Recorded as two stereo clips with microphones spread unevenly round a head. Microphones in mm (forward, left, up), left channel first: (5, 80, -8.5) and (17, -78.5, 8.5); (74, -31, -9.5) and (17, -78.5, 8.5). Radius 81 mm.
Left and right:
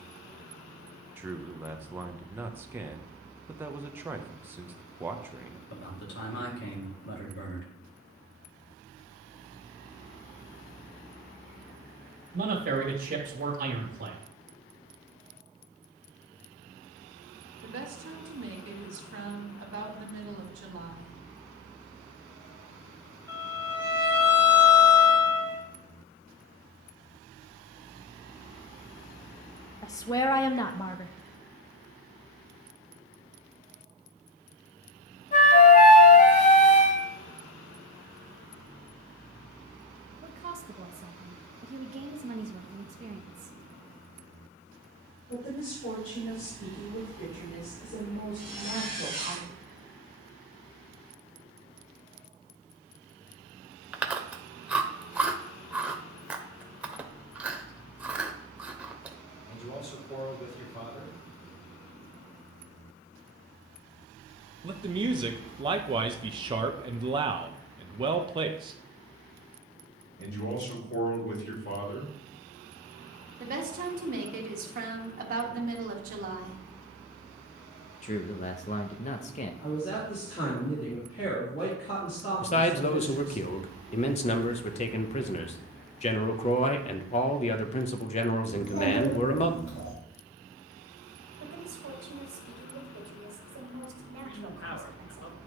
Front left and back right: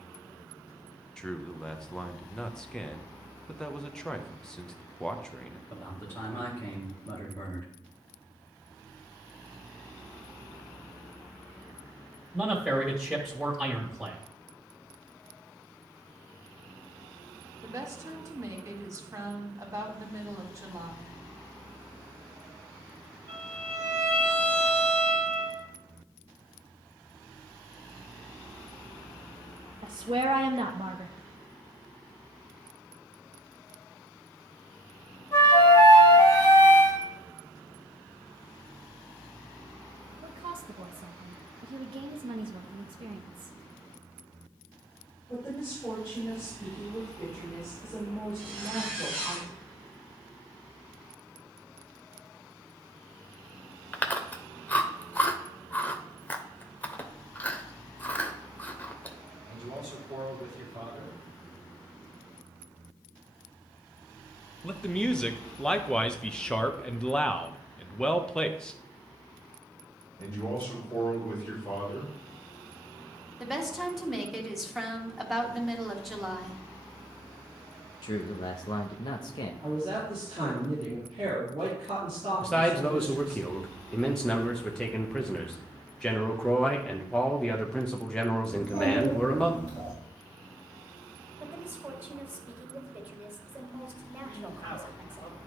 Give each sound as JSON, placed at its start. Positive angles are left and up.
{"t": 1.2, "sound": "a man speaking", "azimuth_deg": -5, "distance_m": 0.7}
{"t": 5.7, "sound": "a man speaking", "azimuth_deg": 110, "distance_m": 2.0}
{"t": 12.3, "sound": "a man speaking", "azimuth_deg": -55, "distance_m": 1.9}
{"t": 17.6, "sound": "a woman speaking", "azimuth_deg": -85, "distance_m": 1.8}
{"t": 23.3, "sound": "a violin", "azimuth_deg": 170, "distance_m": 1.7}
{"t": 29.8, "sound": "a woman speaking", "azimuth_deg": 160, "distance_m": 0.5}
{"t": 35.3, "sound": "a flute", "azimuth_deg": 100, "distance_m": 1.0}
{"t": 40.1, "sound": "a woman speaking", "azimuth_deg": -140, "distance_m": 0.8}
{"t": 45.3, "sound": "a woman speaking", "azimuth_deg": 115, "distance_m": 3.5}
{"t": 48.4, "sound": "a zipper", "azimuth_deg": 125, "distance_m": 4.5}
{"t": 53.9, "sound": "chewing", "azimuth_deg": -30, "distance_m": 0.7}
{"t": 59.5, "sound": "a man speaking", "azimuth_deg": 150, "distance_m": 2.5}
{"t": 64.6, "sound": "a man speaking", "azimuth_deg": -25, "distance_m": 0.6}
{"t": 70.2, "sound": "a man speaking", "azimuth_deg": 120, "distance_m": 2.5}
{"t": 73.4, "sound": "a woman speaking", "azimuth_deg": -45, "distance_m": 1.5}
{"t": 78.0, "sound": "a man speaking", "azimuth_deg": 50, "distance_m": 0.6}
{"t": 79.6, "sound": "a man speaking", "azimuth_deg": 150, "distance_m": 2.5}
{"t": 82.4, "sound": "a man speaking", "azimuth_deg": 105, "distance_m": 0.7}
{"t": 88.5, "sound": "a child speaking", "azimuth_deg": 110, "distance_m": 4.0}
{"t": 91.4, "sound": "a woman speaking", "azimuth_deg": -70, "distance_m": 2.0}
{"t": 94.2, "sound": "a man speaking", "azimuth_deg": 90, "distance_m": 1.3}